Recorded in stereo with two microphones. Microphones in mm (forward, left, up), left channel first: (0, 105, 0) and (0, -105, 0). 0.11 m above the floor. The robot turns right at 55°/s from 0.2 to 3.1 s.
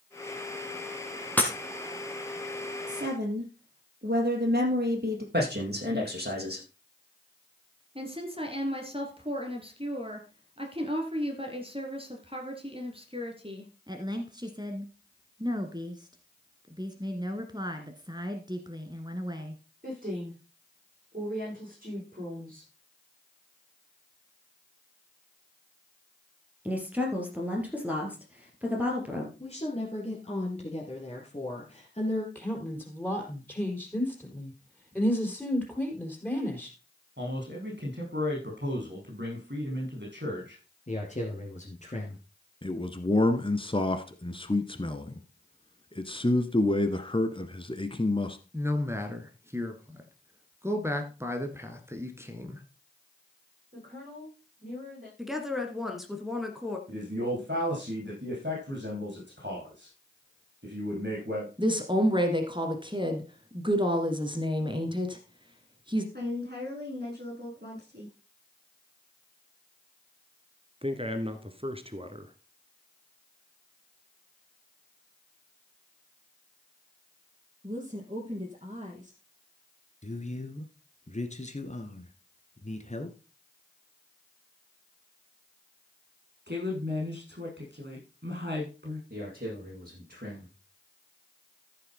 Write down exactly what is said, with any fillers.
seven. Whether the memory be. De- Questions and exercises. And since I am myself poor and obscure, I can offer you but a service of poverty and obscurity. At length she said, No, beast. The beast made no reply, but sighed deeply and went away. fifteen. Oriental stewed prawns. In his struggles, the lunch was lost, for the bottle broke. We shall never get on together, therefore, and the countenance of Lawton changed instantly, and his assumed quaintness vanished. Almost every contemporary proposal to bring freedom into the church. The artillery was in trim. It was warm and soft and sweet-smelling. It soothed away the hurt of his aching muscles. No matter, he replied. Go back by the path that you came. The colonel, nearer than... Together at once, with one accord. It is the old fallacy that the effect resembles its cause. If you would make web... This hombre they call the kid, Goodall is his name, ain't it? He's an entirely negligible quantity. Think I am not the first to utter. Wilson opened his eyes. Do you, rich as you are, need help? Caleb managed to articulate, My birth. The artillery was in trim.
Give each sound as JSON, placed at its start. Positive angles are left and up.
{"t": 1.4, "sound": "breaking glass", "side_deg": 10, "distance_m": 2.5}
{"t": 2.9, "sound": "a woman speaking", "side_deg": -60, "distance_m": 4.0}
{"t": 5.3, "sound": "a man speaking", "side_deg": -55, "distance_m": 4.0}
{"t": 8.0, "sound": "a woman speaking", "side_deg": -30, "distance_m": 2.5}
{"t": 13.9, "sound": "a woman speaking", "side_deg": -20, "distance_m": 1.2}
{"t": 19.8, "sound": "a woman speaking", "side_deg": -45, "distance_m": 8.5}
{"t": 26.6, "sound": "a woman speaking", "side_deg": -5, "distance_m": 3.0}
{"t": 29.4, "sound": "a woman speaking", "side_deg": 30, "distance_m": 2.5}
{"t": 32.4, "sound": "a woman speaking", "side_deg": 10, "distance_m": 4.5}
{"t": 37.2, "sound": "a man speaking", "side_deg": -65, "distance_m": 5.5}
{"t": 40.9, "sound": "a man speaking", "side_deg": 35, "distance_m": 2.0}
{"t": 42.6, "sound": "a man speaking", "side_deg": 25, "distance_m": 1.2}
{"t": 48.5, "sound": "a man speaking", "side_deg": -15, "distance_m": 1.7}
{"t": 53.7, "sound": "a woman speaking", "side_deg": -45, "distance_m": 9.5}
{"t": 55.2, "sound": "a woman speaking", "side_deg": 0, "distance_m": 1.5}
{"t": 56.9, "sound": "a man speaking", "side_deg": -60, "distance_m": 5.5}
{"t": 61.6, "sound": "a woman speaking", "side_deg": -25, "distance_m": 1.8}
{"t": 66.1, "sound": "a woman speaking", "side_deg": -55, "distance_m": 7.5}
{"t": 70.8, "sound": "a man speaking", "side_deg": -30, "distance_m": 1.3}
{"t": 77.6, "sound": "a woman speaking", "side_deg": -25, "distance_m": 2.0}
{"t": 80.0, "sound": "a man speaking", "side_deg": 35, "distance_m": 1.5}
{"t": 86.5, "sound": "a woman speaking", "side_deg": -60, "distance_m": 6.0}
{"t": 89.1, "sound": "a man speaking", "side_deg": -50, "distance_m": 4.5}